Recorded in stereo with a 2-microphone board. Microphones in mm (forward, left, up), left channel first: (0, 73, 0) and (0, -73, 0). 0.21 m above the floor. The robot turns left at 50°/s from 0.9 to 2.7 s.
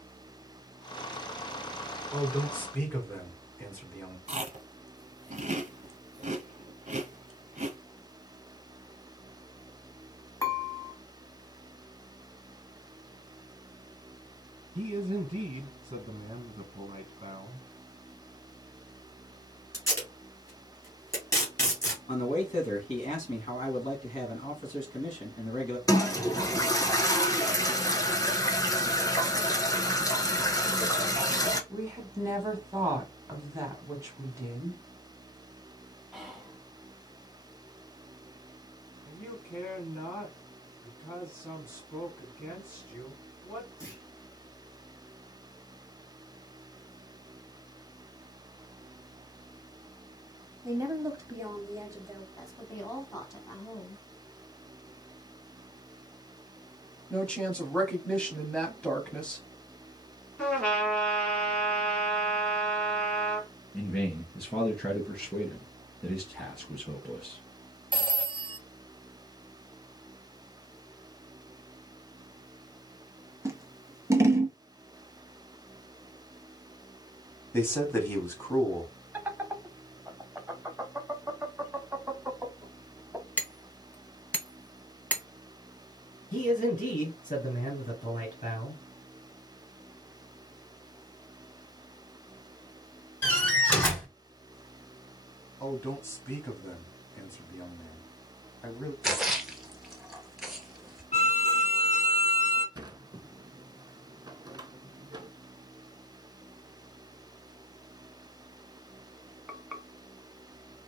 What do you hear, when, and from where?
2.1 s a man speaking: 10° right (ahead or behind), 1.9 m; by 4.2 s 15° left (ahead or behind), 1.9 m
4.3 s chewing: 50° right (ahead or behind), 0.8 m
10.4 s dishes clattering: 20° left (ahead or behind), 1.0 m
14.8 s a man speaking: 35° right (ahead or behind), 2 m
19.7 s tape being pulled: 20° left (ahead or behind), 2.5 m
22.1 s a man speaking: 50° left (ahead or behind), 2.5 m
25.9 s a toilet flushing: 25° left (ahead or behind), 0.7 m
31.7 s a woman speaking: 20° right (ahead or behind), 1.5 m
36.1 s whispering: centre (ahead or behind), 1.6 m
39.0 s a man speaking: 15° left (ahead or behind), 1.9 m
43.8 s a clunk: 20° left (ahead or behind), 2.5 m
50.6 s a woman speaking: 20° right (ahead or behind), 1.0 m
52.4 s a woman speaking: 20° left (ahead or behind), 1.6 m
57.1 s a woman speaking: 5° left (ahead or behind), 1.2 m
60.4 s a trumpet: 10° left (ahead or behind), 2.0 m
63.7 s a man speaking: 10° left (ahead or behind), 2.5 m
67.9 s a phone ringing: 35° right (ahead or behind), 0.6 m
73.5 s scissors: 20° right (ahead or behind), 0.9 m
77.5 s a man speaking: 15° left (ahead or behind), 1.3 m
79.1 s laughter: 15° right (ahead or behind), 1.0 m
83.4 s hammering: 10° left (ahead or behind), 0.6 m
86.3 s a man speaking: 55° left (ahead or behind), 2 m
93.2 s a door slam: 10° left (ahead or behind), 2.0 m
95.6 s a man speaking: 15° left (ahead or behind), 1.1 m
99.0 s a splash: centre (ahead or behind), 1.4 m
101.1 s a violin: 45° left (ahead or behind), 0.9 m
102.8 s a sliding door: 25° right (ahead or behind), 0.5 m
109.5 s frying: 5° right (ahead or behind), 1.1 m